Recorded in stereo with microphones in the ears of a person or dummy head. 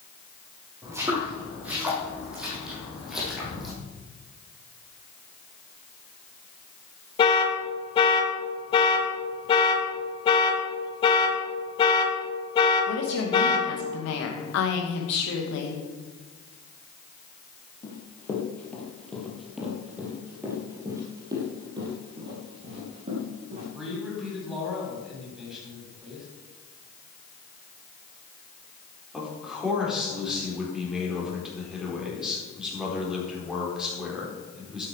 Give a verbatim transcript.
What is your name? Asked the mayor, eyeing him shrewdly. Were you repeated Laura with indignation in her face? Of course Lucy would be made over to the Hideaways, whose mother lived in Warwick Square.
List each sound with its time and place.
0.8 s footsteps: 10° right (ahead or behind), 5 m; by 3.7 s 5° left (ahead or behind), 4 m
7.2 s an alarm: 30° left (ahead or behind), 1.9 m
12.9 s a woman speaking: 80° left, 2.5 m
17.8 s running footsteps: 20° left (ahead or behind), 3 m; by 23.6 s 40° right (ahead or behind), 4 m
23.7 s a man speaking: 5° right (ahead or behind), 6 m
29.1 s a man speaking: 5° right (ahead or behind), 4 m